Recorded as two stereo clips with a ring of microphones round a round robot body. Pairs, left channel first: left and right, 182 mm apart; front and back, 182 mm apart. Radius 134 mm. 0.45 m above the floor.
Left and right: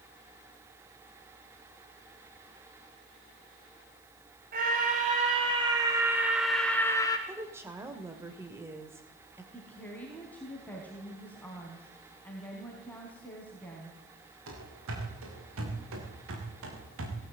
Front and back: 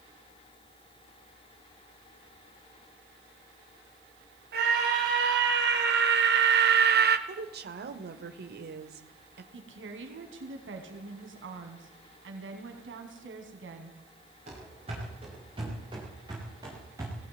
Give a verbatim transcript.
What a child lover he is. He carried her to the bedroom in his arms, and then went downstairs again.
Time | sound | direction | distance
4.5 | a scream | 140° right | 2.5 m
7.3 | a woman speaking | 165° right | 2 m
9.5 | a woman speaking | 175° left | 3.5 m
14.5 | running footsteps | 110° right | 8.5 m